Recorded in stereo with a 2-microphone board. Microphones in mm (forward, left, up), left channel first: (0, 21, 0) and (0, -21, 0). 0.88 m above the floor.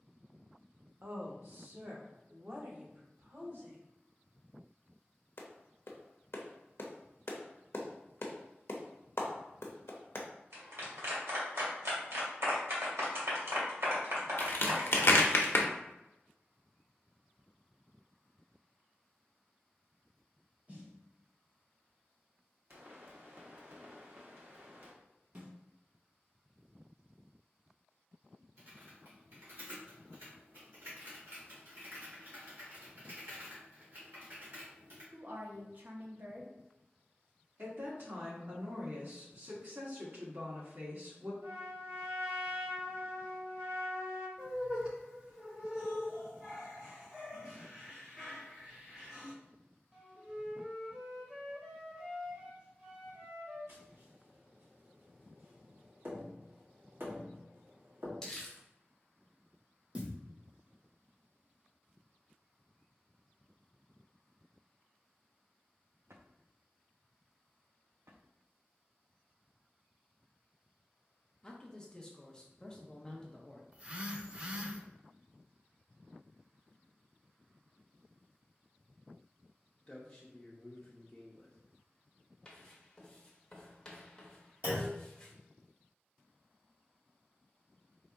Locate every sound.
1.0 s a woman speaking: 50° right (ahead or behind), 1.0 m
5.4 s a clap: 65° left (ahead or behind), 0.8 m
10.5 s a clap: 85° right, 2 m
14.4 s a crack: 60° left (ahead or behind), 0.8 m
20.7 s a snare drum: 40° right (ahead or behind), 1.3 m
22.7 s a pop: 50° right (ahead or behind), 1.4 m
25.4 s a snare drum: 40° right (ahead or behind), 1.3 m
28.6 s typing on a keyboard: 55° right (ahead or behind), 2.0 m
35.1 s a woman speaking: 50° right (ahead or behind), 1.1 m
37.6 s a woman speaking: 50° right (ahead or behind), 1.3 m
41.4 s a trumpet: 75° right (ahead or behind), 1.6 m
44.4 s laughter: 25° right (ahead or behind), 2 m
49.9 s a flute: 25° right (ahead or behind), 1.1 m
53.7 s tapping: 60° right (ahead or behind), 1.8 m
58.2 s crumpling: 10° left (ahead or behind), 1.2 m
60.0 s a thud: 30° right (ahead or behind), 1.5 m
66.1 s a drawer: 80° right, 0.5 m
71.4 s a man speaking: 20° left (ahead or behind), 0.8 m
73.7 s a phone buzzing: 30° right (ahead or behind), 0.5 m
79.9 s a man speaking: 25° left (ahead or behind), 0.8 m
82.5 s writing: 20° left (ahead or behind), 1.0 m
84.6 s a clunk: 50° right (ahead or behind), 1.5 m